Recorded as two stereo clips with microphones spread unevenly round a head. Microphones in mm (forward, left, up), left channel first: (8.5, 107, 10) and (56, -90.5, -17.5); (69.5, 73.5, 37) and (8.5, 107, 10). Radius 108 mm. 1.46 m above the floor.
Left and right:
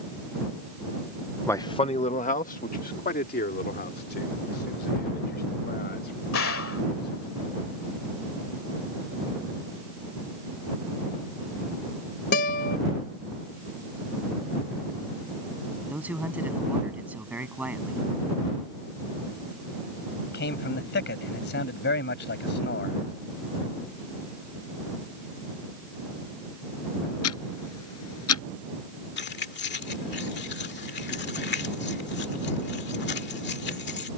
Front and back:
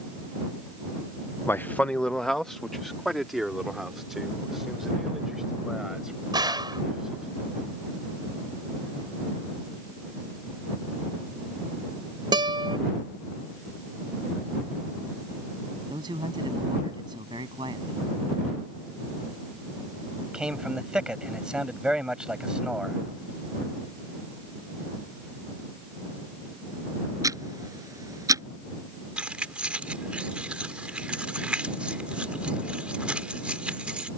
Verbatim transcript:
my funny little house, which is quite a dear little house too. It seems to be of interest in my eyes. Those who hunted in the water did so very quietly. It came from the thicket, and it sounded very much like a snore.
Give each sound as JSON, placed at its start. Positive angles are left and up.
{"t": 1.5, "sound": "a man speaking", "azimuth_deg": 25}
{"t": 6.3, "sound": "a gunshot", "azimuth_deg": 130}
{"t": 12.3, "sound": "a guitar", "azimuth_deg": 150}
{"t": 15.9, "sound": "a man speaking", "azimuth_deg": -160}
{"t": 20.3, "sound": "a man speaking", "azimuth_deg": 70}
{"t": 27.2, "sound": "ticking", "azimuth_deg": 115}
{"t": 29.2, "sound": "keys jangling", "azimuth_deg": 70}